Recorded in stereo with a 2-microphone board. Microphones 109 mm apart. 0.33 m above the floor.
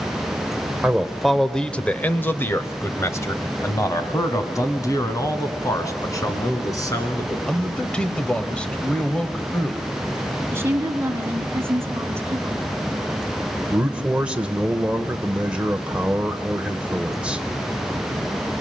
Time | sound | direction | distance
0.8 | a man speaking | 10° right (ahead or behind) | 0.9 m
7.5 | a man speaking | 10° left (ahead or behind) | 1.2 m
10.5 | a woman speaking | 25° right (ahead or behind) | 2.5 m
13.7 | a man speaking | 10° right (ahead or behind) | 0.9 m